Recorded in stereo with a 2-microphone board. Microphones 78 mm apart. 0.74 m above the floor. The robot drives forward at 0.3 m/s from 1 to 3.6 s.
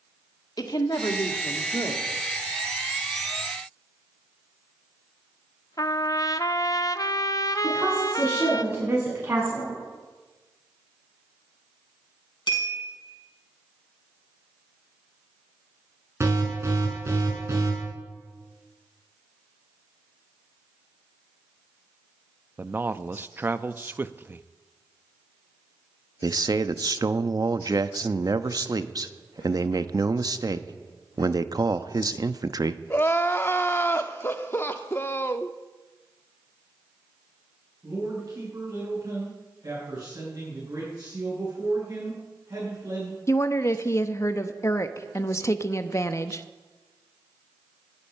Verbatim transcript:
It can never lead to any good. It costs a shilling to visit the castle. The Nautilus traveled swiftly. They say that Stonewall Jackson never sleeps, and they make no mistake when they call his infantry. Lord Keeper Littleton, after sending the Great Seal before him, had fled. He wondered if he had heard of Eric and was taking advantage.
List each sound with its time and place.
0.6 s a woman speaking: 60° left (ahead or behind), 1.6 m; by 2.0 s 55° left (ahead or behind), 1.7 m
5.8 s a trumpet: 50° left (ahead or behind), 0.5 m
7.6 s a woman speaking: 30° right (ahead or behind), 8 m
12.5 s a bell: 80° left, 4.5 m
16.2 s an alarm: 35° right (ahead or behind), 5 m
22.6 s a man speaking: 25° right (ahead or behind), 0.5 m
26.2 s a man speaking: 55° right (ahead or behind), 0.6 m
32.9 s crying: 30° left (ahead or behind), 0.8 m
37.8 s a man speaking: 40° right (ahead or behind), 7.5 m
43.3 s a woman speaking: 40° left (ahead or behind), 0.6 m